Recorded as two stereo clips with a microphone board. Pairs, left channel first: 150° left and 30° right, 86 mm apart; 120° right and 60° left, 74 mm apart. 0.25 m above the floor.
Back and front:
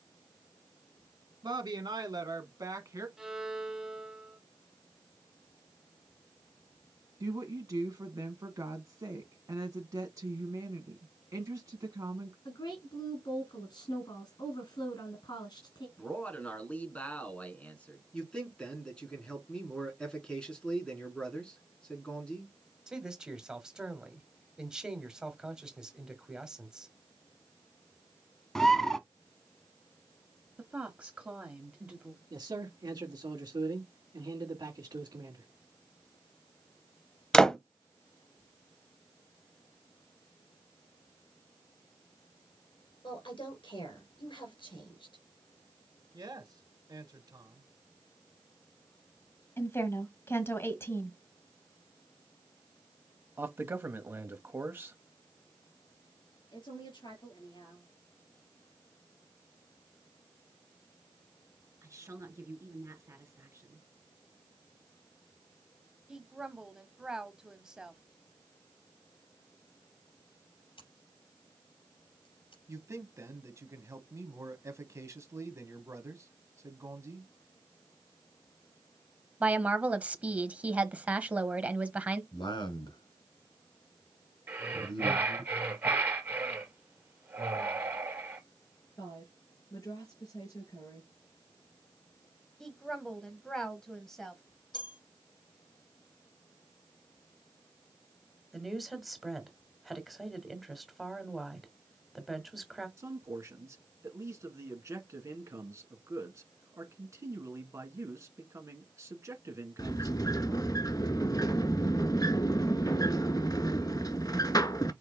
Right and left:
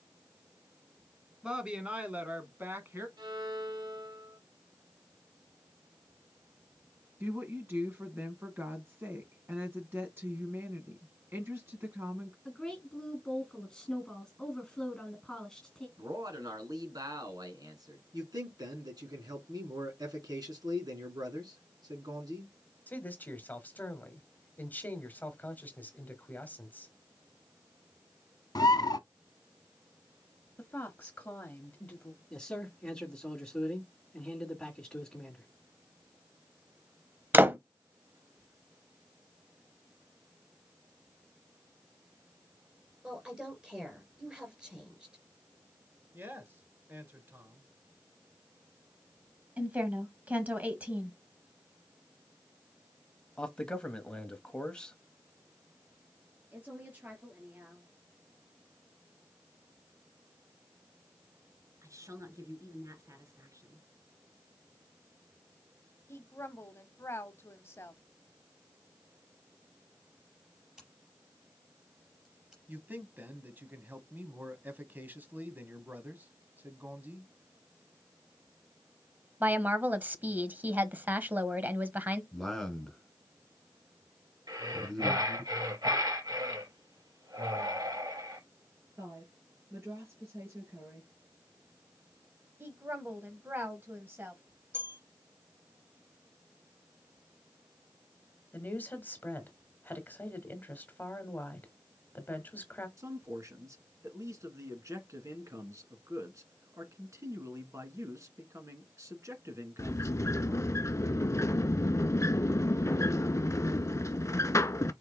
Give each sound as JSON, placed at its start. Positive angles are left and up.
{"t": 1.4, "sound": "a woman speaking", "azimuth_deg": -15, "distance_m": 2.0}
{"t": 3.2, "sound": "a violin", "azimuth_deg": 50, "distance_m": 1.3}
{"t": 7.2, "sound": "a woman speaking", "azimuth_deg": 10, "distance_m": 1.8}
{"t": 12.4, "sound": "a woman speaking", "azimuth_deg": 160, "distance_m": 3.0}
{"t": 16.0, "sound": "a man speaking", "azimuth_deg": 75, "distance_m": 2.5}
{"t": 18.1, "sound": "a man speaking", "azimuth_deg": 70, "distance_m": 3.5}
{"t": 22.9, "sound": "a man speaking", "azimuth_deg": -100, "distance_m": 1.5}
{"t": 28.6, "sound": "a bird", "azimuth_deg": -125, "distance_m": 0.7}
{"t": 30.6, "sound": "a woman speaking", "azimuth_deg": -85, "distance_m": 1.2}
{"t": 32.3, "sound": "a man speaking", "azimuth_deg": -45, "distance_m": 2.0}
{"t": 37.3, "sound": "a door slam", "azimuth_deg": 75, "distance_m": 0.6}
{"t": 43.0, "sound": "a woman speaking", "azimuth_deg": 140, "distance_m": 4.5}
{"t": 46.1, "sound": "a man speaking", "azimuth_deg": 5, "distance_m": 2.5}
{"t": 49.6, "sound": "a woman speaking", "azimuth_deg": 115, "distance_m": 1.3}
{"t": 53.4, "sound": "a man speaking", "azimuth_deg": -55, "distance_m": 1.0}
{"t": 56.5, "sound": "a woman speaking", "azimuth_deg": 125, "distance_m": 4.0}
{"t": 61.8, "sound": "a woman speaking", "azimuth_deg": 20, "distance_m": 3.5}
{"t": 66.1, "sound": "a woman speaking", "azimuth_deg": -105, "distance_m": 1.1}
{"t": 70.8, "sound": "scissors", "azimuth_deg": 145, "distance_m": 4.5}
{"t": 72.7, "sound": "a man speaking", "azimuth_deg": 5, "distance_m": 1.3}
{"t": 79.4, "sound": "a woman speaking", "azimuth_deg": 25, "distance_m": 1.0}
{"t": 82.3, "sound": "a man speaking", "azimuth_deg": 155, "distance_m": 3.0}
{"t": 84.5, "sound": "breathing", "azimuth_deg": 40, "distance_m": 3.0}
{"t": 89.0, "sound": "a woman speaking", "azimuth_deg": 110, "distance_m": 4.5}
{"t": 92.6, "sound": "a woman speaking", "azimuth_deg": 70, "distance_m": 1.2}
{"t": 94.7, "sound": "a bell", "azimuth_deg": 120, "distance_m": 4.5}
{"t": 98.5, "sound": "a woman speaking", "azimuth_deg": -120, "distance_m": 1.5}
{"t": 103.0, "sound": "a man speaking", "azimuth_deg": 20, "distance_m": 2.0}
{"t": 109.8, "sound": "a sliding door", "azimuth_deg": -170, "distance_m": 0.5}